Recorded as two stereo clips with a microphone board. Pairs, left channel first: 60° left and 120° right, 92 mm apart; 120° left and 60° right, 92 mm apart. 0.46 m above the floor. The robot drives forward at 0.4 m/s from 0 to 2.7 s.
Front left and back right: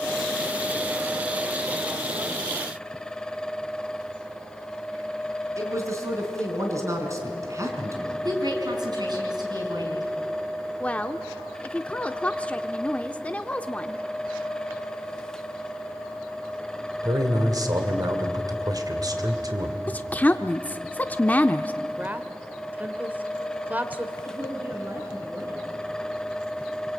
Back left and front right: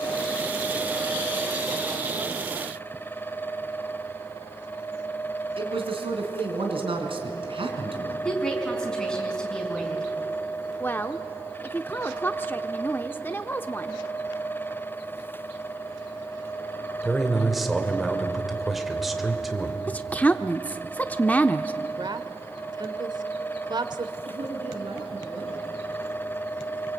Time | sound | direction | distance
5.6 | a man speaking | 65° right | 4 m
8.2 | a woman speaking | 160° right | 4.5 m
10.8 | a woman speaking | 110° left | 0.7 m
17.0 | a man speaking | 150° right | 2 m
19.9 | a woman speaking | 85° left | 0.7 m
22.0 | a woman speaking | 55° right | 1.3 m
24.2 | a woman speaking | 60° right | 6 m